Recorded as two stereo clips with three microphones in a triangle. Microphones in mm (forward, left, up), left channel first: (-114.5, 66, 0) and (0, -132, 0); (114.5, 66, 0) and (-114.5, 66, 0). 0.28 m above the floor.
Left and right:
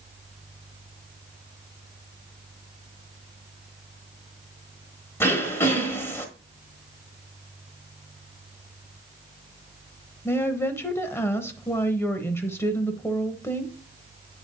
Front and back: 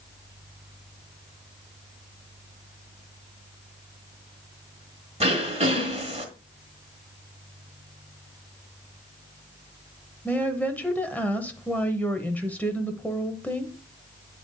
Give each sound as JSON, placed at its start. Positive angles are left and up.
{"t": 5.2, "sound": "throat clearing", "azimuth_deg": -170, "distance_m": 1.3}
{"t": 10.2, "sound": "a woman speaking", "azimuth_deg": 65, "distance_m": 0.9}